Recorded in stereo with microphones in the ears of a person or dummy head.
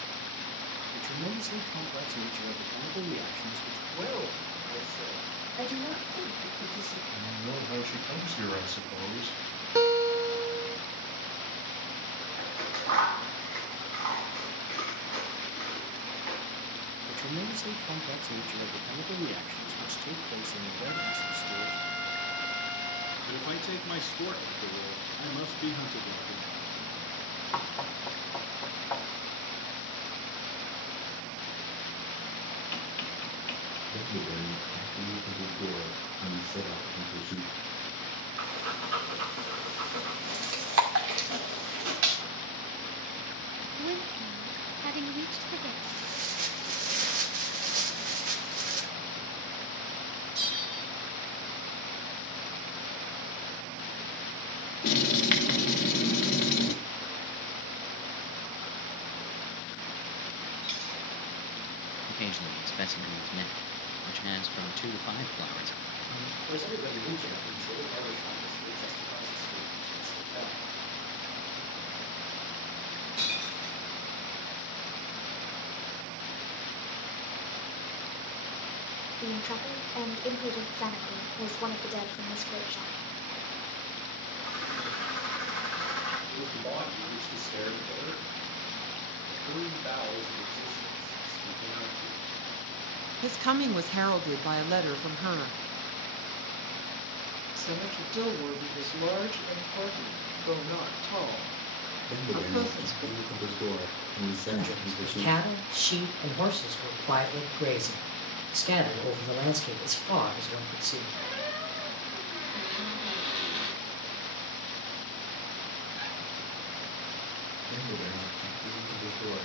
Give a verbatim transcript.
The tremendously complex nature of the chemical reactions which will, I say. I do not think you participate. Well, how she comes here, I suppose. The tremendously complex nature of the chemical reactions which take place in the red acid storage. But if I take my sport like the wolf, I must be hunted like one. February, after you entered the door, and you set out in pursuit. Gwynplaine, having reached the gate. Occasionally, specimen is mint, which has from two to five flowers. Of course, everybody in Jeffries at a barbershop is here just across the street from this hotel. The intrepid and imprudent Fanacle was one of the dead from this grape shot. With the body which despaired of the earth, the hurried bowels of existence speaking out to it. His coming was heralded by a letter from her. Senator Dilworthy was large and portly, though not tall. Then the Baron gently opened his door, and we set out in pursuit. Cattle, sheep, and horses were quietly grazing, scattered over the landscape as far as one could see. Then the Baron gently opened his door.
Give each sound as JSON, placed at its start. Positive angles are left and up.
{"t": 0.9, "sound": "a man speaking", "side_deg": -45, "distance_m": 1.6}
{"t": 3.9, "sound": "a woman speaking", "side_deg": -20, "distance_m": 3.0}
{"t": 5.6, "sound": "a woman speaking", "side_deg": -30, "distance_m": 6.0}
{"t": 7.1, "sound": "a man speaking", "side_deg": -50, "distance_m": 7.0}
{"t": 9.8, "sound": "a guitar", "side_deg": -20, "distance_m": 0.5}
{"t": 12.4, "sound": "scissors", "side_deg": -55, "distance_m": 2.5}
{"t": 17.1, "sound": "a man speaking", "side_deg": -35, "distance_m": 0.8}
{"t": 20.8, "sound": "a trumpet", "side_deg": -50, "distance_m": 1.4}
{"t": 23.2, "sound": "a man speaking", "side_deg": 65, "distance_m": 1.1}
{"t": 27.5, "sound": "knocking", "side_deg": 5, "distance_m": 1.0}
{"t": 33.9, "sound": "a man speaking", "side_deg": -10, "distance_m": 4.0}
{"t": 38.4, "sound": "breathing", "side_deg": -75, "distance_m": 2.5}
{"t": 43.8, "sound": "a woman speaking", "side_deg": -55, "distance_m": 0.6}
{"t": 45.8, "sound": "tearing paper", "side_deg": -45, "distance_m": 1.5}
{"t": 50.4, "sound": "a bell", "side_deg": -50, "distance_m": 2.5}
{"t": 54.8, "sound": "writing", "side_deg": 45, "distance_m": 1.3}
{"t": 60.6, "sound": "a dropped coin", "side_deg": -35, "distance_m": 1.8}
{"t": 62.1, "sound": "a man speaking", "side_deg": 40, "distance_m": 0.6}
{"t": 66.5, "sound": "a man speaking", "side_deg": -50, "distance_m": 3.5}
{"t": 73.2, "sound": "breaking glass", "side_deg": -50, "distance_m": 3.5}
{"t": 79.2, "sound": "a woman speaking", "side_deg": 5, "distance_m": 1.5}
{"t": 84.4, "sound": "a bird", "side_deg": -80, "distance_m": 4.0}
{"t": 86.3, "sound": "a man speaking", "side_deg": -25, "distance_m": 5.0}
{"t": 93.2, "sound": "a woman speaking", "side_deg": -80, "distance_m": 0.6}
{"t": 97.6, "sound": "a woman speaking", "side_deg": -80, "distance_m": 2.0}
{"t": 102.1, "sound": "a man speaking", "side_deg": -15, "distance_m": 4.5}
{"t": 104.5, "sound": "a man speaking", "side_deg": -85, "distance_m": 3.0}
{"t": 111.1, "sound": "a squeak", "side_deg": -25, "distance_m": 4.5}
{"t": 117.7, "sound": "a man speaking", "side_deg": -80, "distance_m": 3.5}